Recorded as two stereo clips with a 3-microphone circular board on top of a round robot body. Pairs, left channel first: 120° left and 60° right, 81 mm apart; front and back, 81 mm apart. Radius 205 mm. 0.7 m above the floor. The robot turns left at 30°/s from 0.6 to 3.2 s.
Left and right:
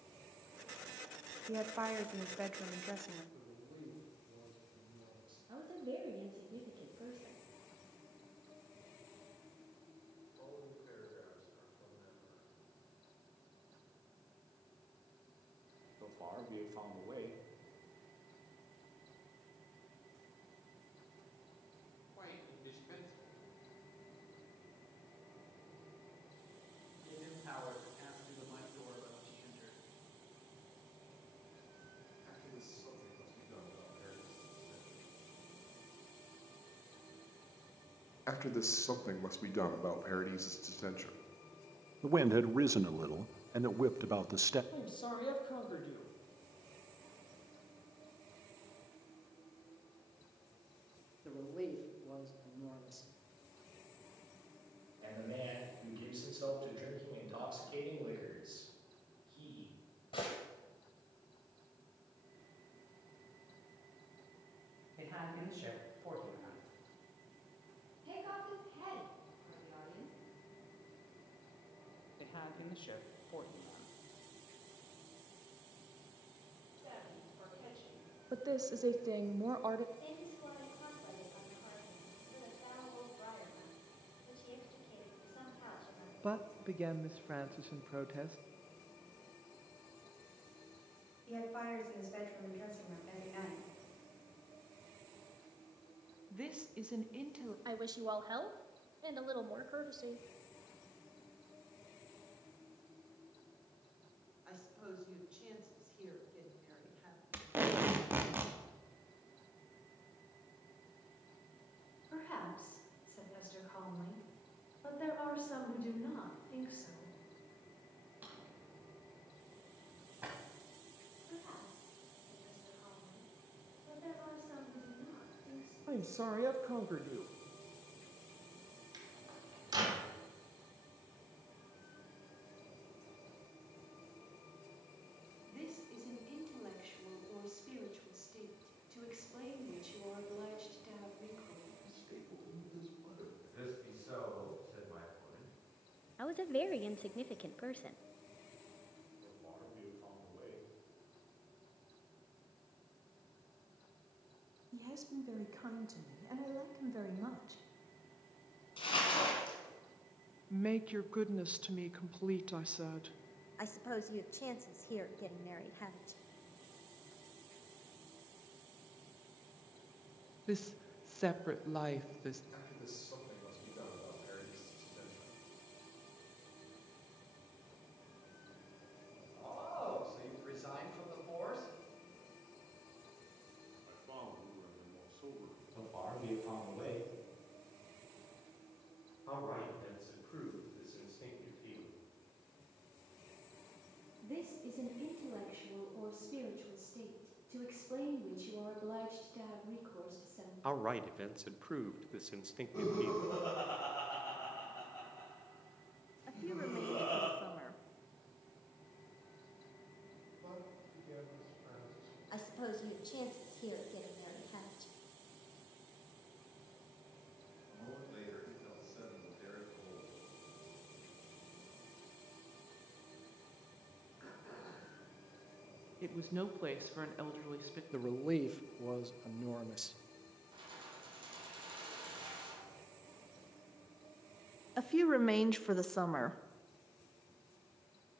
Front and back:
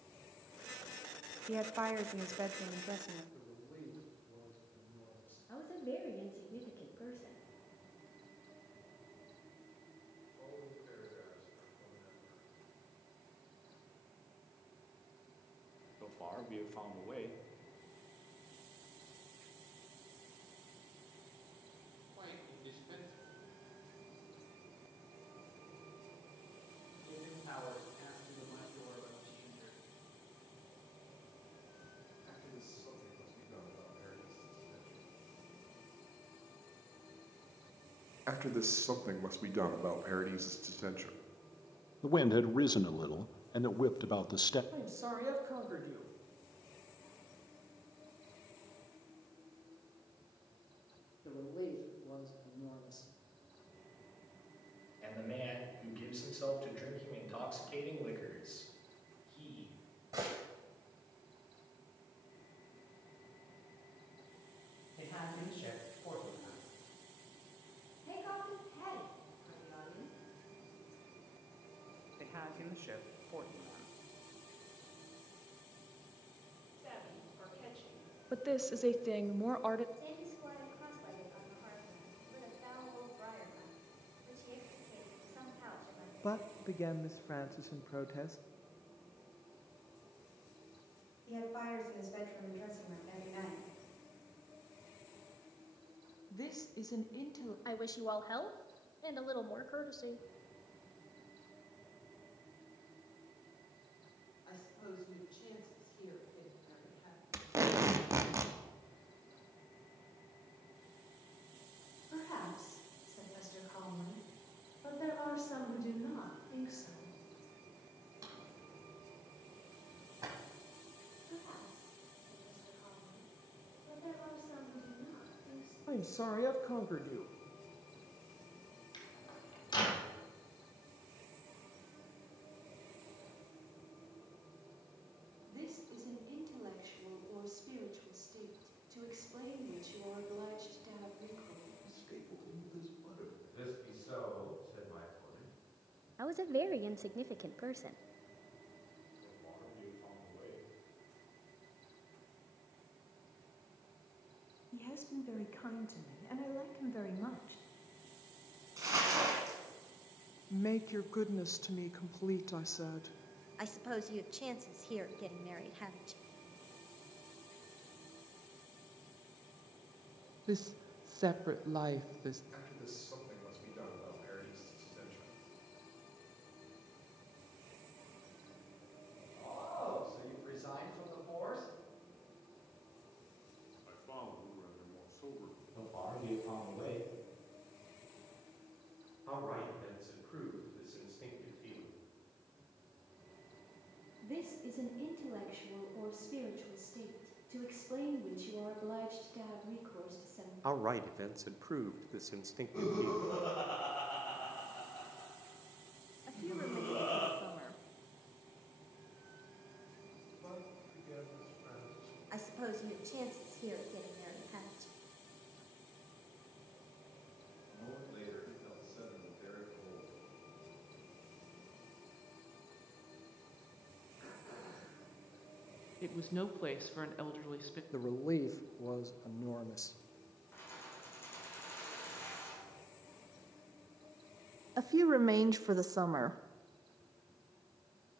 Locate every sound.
1.5 s a woman speaking: 110° right, 0.8 m; by 3.2 s 160° right, 0.8 m
3.3 s a man speaking: 70° right, 3.5 m
5.5 s a woman speaking: 55° right, 1.9 m
10.2 s a man speaking: 70° left, 4 m
16.0 s a man speaking: 80° right, 1.7 m
22.2 s a man speaking: 170° left, 2.5 m
27.0 s a man speaking: 15° left, 5.5 m
32.2 s a man speaking: 20° left, 7 m
38.3 s a man speaking: 145° left, 1.2 m
42.0 s a man speaking: 15° right, 0.6 m
44.7 s a man speaking: 125° left, 1.8 m
51.2 s a man speaking: 30° left, 1.8 m
55.0 s a man speaking: 75° right, 4.5 m
60.1 s a gunshot: 130° left, 0.6 m
65.0 s a man speaking: 15° right, 4.5 m
68.0 s a woman speaking: 55° right, 3 m
72.2 s a man speaking: 125° left, 1.2 m
76.8 s a woman speaking: 85° right, 3.5 m
78.3 s a woman speaking: 95° right, 0.8 m
80.0 s a woman speaking: 120° left, 2.5 m
86.2 s a man speaking: straight ahead, 0.7 m
91.3 s a woman speaking: 45° left, 5.5 m
96.3 s a woman speaking: 10° left, 1.5 m
97.7 s a woman speaking: 35° right, 1.0 m
104.5 s a woman speaking: 15° left, 3.5 m
107.3 s tape being pulled: 125° right, 0.9 m
112.1 s a woman speaking: 50° left, 3 m
118.2 s a drawer: 130° right, 1.6 m
121.3 s a woman speaking: 5° left, 5.5 m
125.9 s a man speaking: 25° right, 0.9 m
128.9 s a microwave: 25° right, 2.5 m
135.5 s a woman speaking: 140° right, 3 m
141.7 s a man speaking: 45° right, 4 m
143.4 s a man speaking: 5° left, 7 m
146.2 s a woman speaking: straight behind, 0.6 m
149.2 s a man speaking: 5° left, 4 m
154.7 s a woman speaking: 50° right, 1.2 m
158.8 s crumpling: 125° left, 1.8 m
160.5 s a woman speaking: 5° left, 0.7 m
163.6 s a woman speaking: 100° left, 0.9 m
170.5 s a woman speaking: 155° right, 0.6 m
172.5 s a man speaking: 80° left, 3 m
179.3 s a man speaking: 30° left, 4.5 m
183.9 s a man speaking: 55° right, 1.9 m
185.7 s a man speaking: 30° left, 6 m
189.3 s a man speaking: 70° left, 3 m
194.2 s a woman speaking: 115° right, 2 m
200.6 s a man speaking: 140° right, 0.7 m
202.7 s laughter: 60° left, 5.5 m
206.3 s a woman speaking: 50° left, 0.9 m
210.4 s a man speaking: 80° right, 4 m
212.3 s a woman speaking: 130° left, 1.7 m
217.7 s a man speaking: 20° left, 6.5 m
224.2 s throat clearing: 50° left, 4 m
226.0 s a woman speaking: 45° right, 1.0 m
227.9 s a man speaking: 20° left, 0.8 m
230.5 s keys jangling: 65° right, 2.5 m
234.8 s a woman speaking: 160° right, 0.6 m